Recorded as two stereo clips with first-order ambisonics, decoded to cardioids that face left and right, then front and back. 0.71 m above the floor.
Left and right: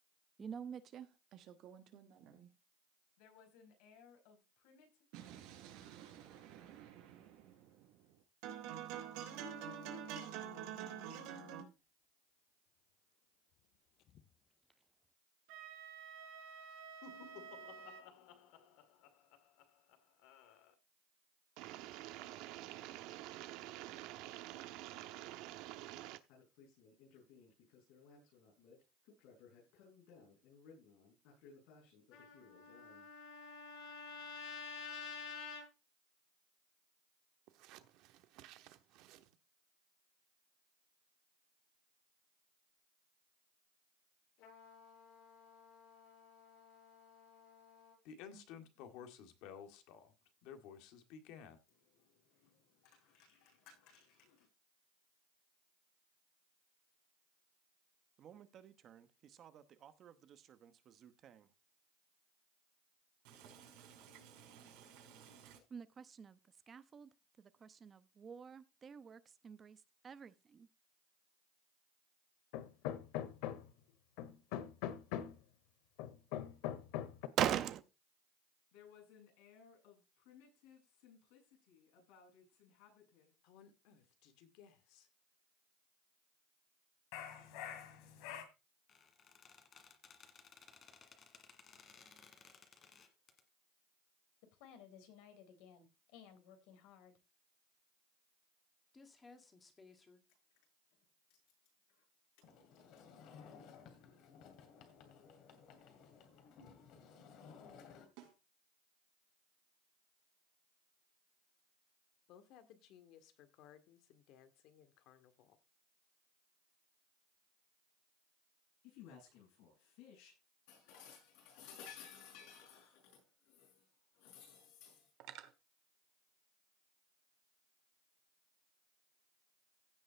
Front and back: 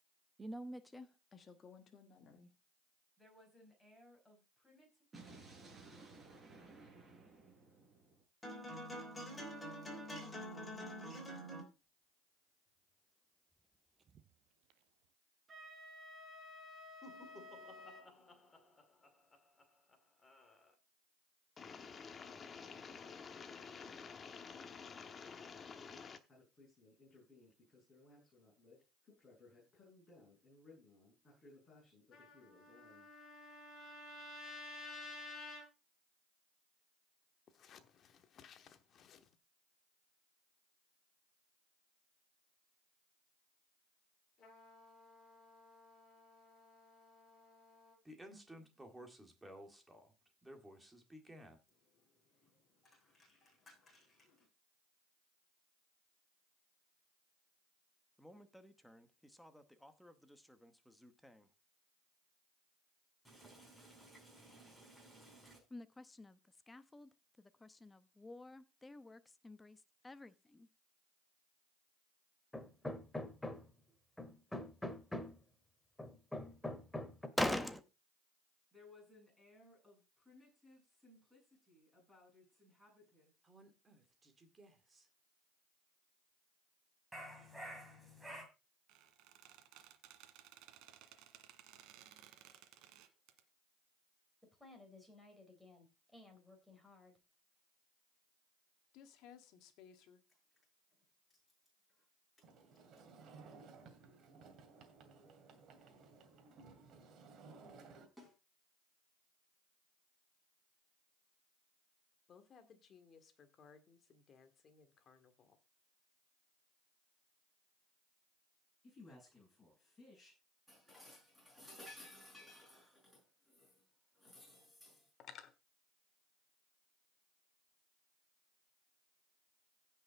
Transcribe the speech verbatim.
You know, Mitya, I shall go into a nunnery. There was an air of primitive... Had a policeman intervened because their lamps were not lit, Hoopdriver had cut them down and ridden on after the fashion of the hero's own. The instant the horses' bells stopped, their voices began. The moment that he turned, he saw that the author of the disturbance was Zhu Tang. From the question of the scaffold to the question of war, their works embraced everything. There was an air of primitive simplicity about its inhabitants. How on earth did you guess? The planet is united again, and working hard. This has some spacer. Both have a genius for gardens and dancing and carnival. If you ask him for fish...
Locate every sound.
0.4 s a woman speaking: 135° right, 0.9 m; by 2.6 s 55° right, 2 m
3.2 s a woman speaking: 85° left, 4.5 m
5.1 s an explosion: 105° right, 4.5 m
8.4 s a guitar: 85° right, 3 m
11.7 s footsteps: 65° left, 4 m; by 15.2 s 160° right, 1.6 m
15.5 s a flute: 105° right, 2.5 m
17.0 s laughter: 80° left, 2 m
21.6 s boiling: 70° right, 0.9 m
26.3 s a man speaking: 70° left, 7 m
32.1 s a trumpet: 60° left, 7.5 m
37.5 s scissors: 60° right, 0.9 m
44.4 s a trumpet: 60° left, 7 m
48.0 s a man speaking: 95° left, 1.9 m
51.7 s a dropped coin: 75° left, 5.5 m
58.2 s a man speaking: 85° right, 1.0 m
63.2 s boiling: 90° right, 5 m
65.7 s a woman speaking: 65° right, 0.5 m
72.5 s hammering: 85° left, 1.0 m
77.4 s a door slam: 85° right, 0.7 m
78.7 s a woman speaking: 85° left, 6.5 m
83.4 s a woman speaking: 105° left, 2.0 m
87.1 s a dog barking: 95° left, 2.5 m
88.9 s a squeak: 155° left, 1.6 m
94.4 s a woman speaking: 90° left, 3.5 m
98.9 s a woman speaking: 20° left, 1.8 m
100.3 s crushing: 85° left, 9 m
102.4 s a sliding door: 125° left, 2 m
108.2 s a snare drum: 95° right, 4.5 m
112.3 s a woman speaking: 60° left, 1.6 m
118.8 s a man speaking: 75° left, 9.5 m
120.7 s dishes clattering: 90° left, 6.5 m
125.2 s cutlery clinking: 55° right, 1.2 m